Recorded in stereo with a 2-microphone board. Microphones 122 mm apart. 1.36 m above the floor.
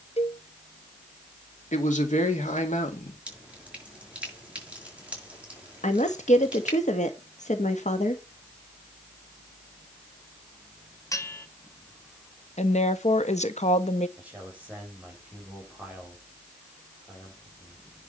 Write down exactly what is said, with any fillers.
It was a very high mountain. I must get at the truth of it, said my father. And therefore is it called the... I shall ascend my funeral pile triumphantly.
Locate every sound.
0.2 s a cowbell: 60° left (ahead or behind), 1.0 m
1.7 s a man speaking: 90° left, 3 m
3.3 s dripping: 10° right (ahead or behind), 6 m
5.8 s a woman speaking: 75° left (ahead or behind), 1.7 m
11.1 s a bell: 25° left (ahead or behind), 1.1 m
12.6 s a woman speaking: 70° left (ahead or behind), 1.0 m
14.2 s a man speaking: 10° right (ahead or behind), 4.5 m